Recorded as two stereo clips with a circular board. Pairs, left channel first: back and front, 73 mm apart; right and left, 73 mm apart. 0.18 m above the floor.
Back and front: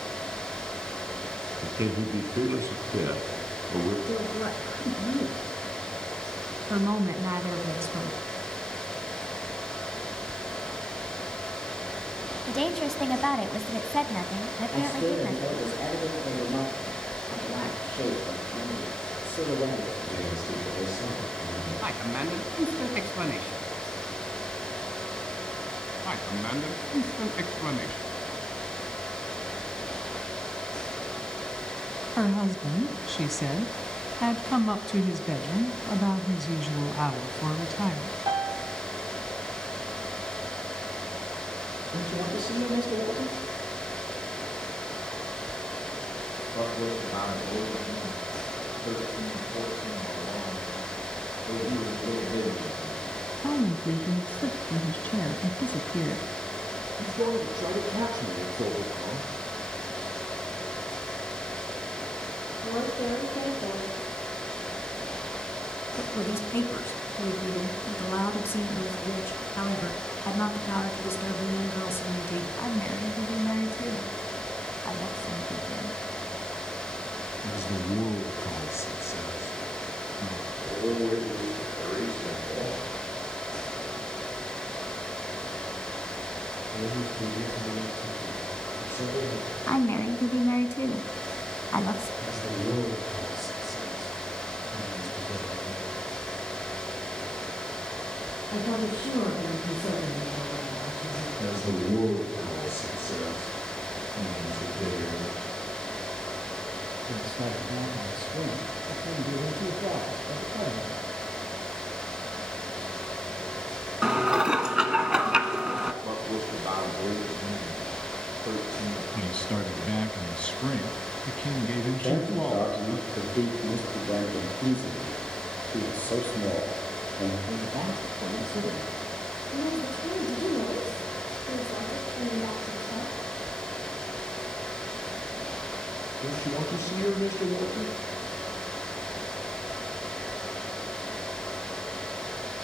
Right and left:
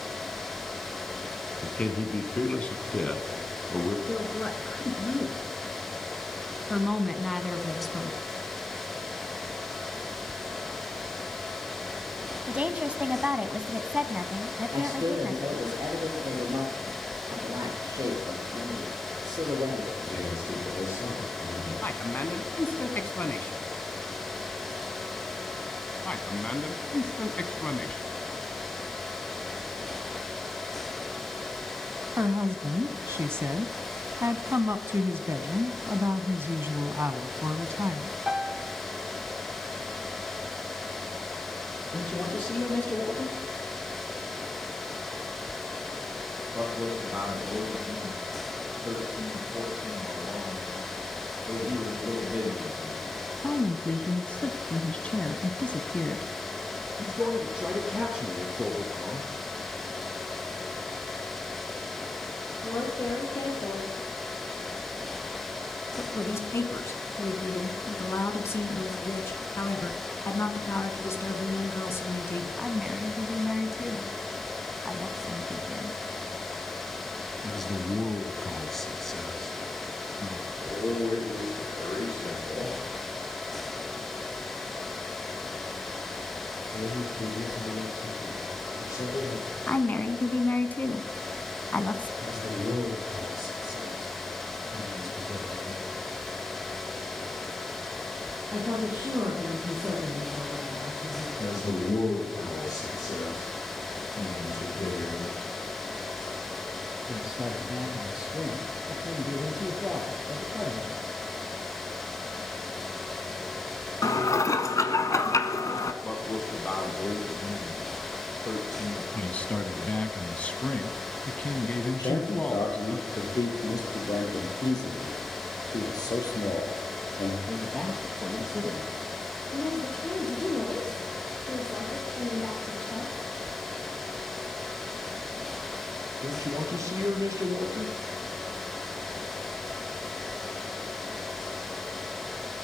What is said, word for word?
Can he be fearless of death or with well, what? For a moment, neither of us spoke. The dangerous thing about it was that it said nothing, and apparently did nothing. It was evident in the much of black faith of Amanda, silhouetted against the other side. Right, Amanda, instant explanation. Right, Amanda, instant explanation. Her husband, she said, had come up to his bedroom about his usual hour for retirement. Did you want to see you, Mister Walker? What was about eighteen, thirteen, fourteen, or long? Or he was a little bit. Holland briefly slipped from his chair and disappeared. He's going to try to capture you, Silverclaw. What were these papers? He was reading, with a loud and seemed to which, however, had not the power to discover the young girl's identity. I'm married, and we're married too. I left them to him. It was the world called success. Oh, it was very simple. I'm married, and we're married too. I love them. I thought it sure of them considering me as the world calls success and together. It's like a mountain of spring. I couldn't do it too far. That's fine. What was the Bible thirteen? When he started back in the spring, the king gave him two claws. To beat Mister Brandon easily. He was so small. And in back for the city. You know, the king, did you notice? He was like it coming back to the top. Don't you want to see her, Mister Walker?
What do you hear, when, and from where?
1.6 s a man speaking: 20° right, 1.6 m
4.1 s a woman speaking: 155° right, 2.5 m
6.7 s a woman speaking: straight ahead, 1.2 m
12.5 s a woman speaking: 100° left, 1.0 m
14.7 s a man speaking: 120° left, 4.5 m
20.0 s a man speaking: 140° right, 5.5 m
21.8 s a man speaking: 50° right, 1.2 m
26.1 s a man speaking: 140° right, 1.0 m
32.2 s a woman speaking: 90° left, 1.1 m
38.3 s a piano: 10° left, 1.9 m
41.9 s a man speaking: 25° right, 5 m
46.5 s a man speaking: 165° left, 8 m
53.4 s a woman speaking: 145° right, 1.1 m
57.0 s a man speaking: straight ahead, 3.5 m
62.6 s a woman speaking: 135° right, 5 m
66.0 s a woman speaking: 130° right, 2.0 m
72.6 s a woman speaking: 170° left, 1.4 m
77.4 s a man speaking: 175° right, 1.3 m
80.5 s a man speaking: 115° right, 10 m
86.7 s a man speaking: 125° right, 7.5 m
89.7 s a woman speaking: 145° right, 1.3 m
92.2 s a man speaking: 95° left, 7.5 m
98.5 s a woman speaking: 160° left, 5.5 m
101.4 s a man speaking: 110° right, 8.5 m
107.1 s a man speaking: 5° left, 3.5 m
114.0 s dishes clattering: 75° right, 1.3 m
116.0 s a man speaking: 20° right, 4.5 m
119.1 s a man speaking: 130° right, 1.3 m
122.0 s a man speaking: 115° right, 4.5 m
127.5 s a man speaking: straight ahead, 4.5 m
129.5 s a woman speaking: 165° right, 4.5 m
136.2 s a man speaking: 130° left, 4.5 m